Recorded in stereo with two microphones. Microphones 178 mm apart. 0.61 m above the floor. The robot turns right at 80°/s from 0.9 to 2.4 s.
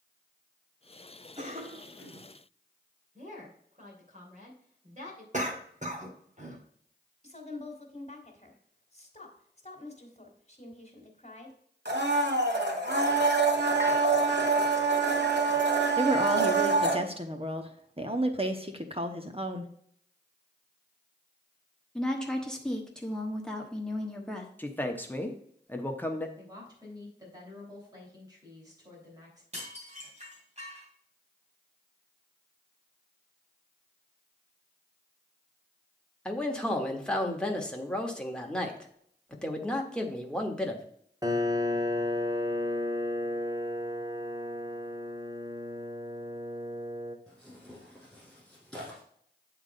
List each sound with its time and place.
1.4 s a cough: 140° right, 3 m; by 2.2 s 70° right, 3 m
3.1 s a woman speaking: 45° right (ahead or behind), 3 m
5.3 s a cough: 40° right (ahead or behind), 1.8 m
7.2 s a woman speaking: 40° left (ahead or behind), 1.6 m
11.8 s a blender: 75° right (ahead or behind), 1.7 m
16.0 s a woman speaking: 30° right (ahead or behind), 0.9 m
21.9 s a woman speaking: 5° left (ahead or behind), 1.2 m
24.6 s a man speaking: 10° left (ahead or behind), 0.9 m
26.4 s a woman speaking: 20° right (ahead or behind), 3.5 m
29.5 s dishes clattering: 40° right (ahead or behind), 2.5 m
36.2 s a man speaking: 5° left (ahead or behind), 1.2 m
41.2 s a piano: 20° right (ahead or behind), 0.8 m
47.3 s tearing paper: 5° left (ahead or behind), 3.5 m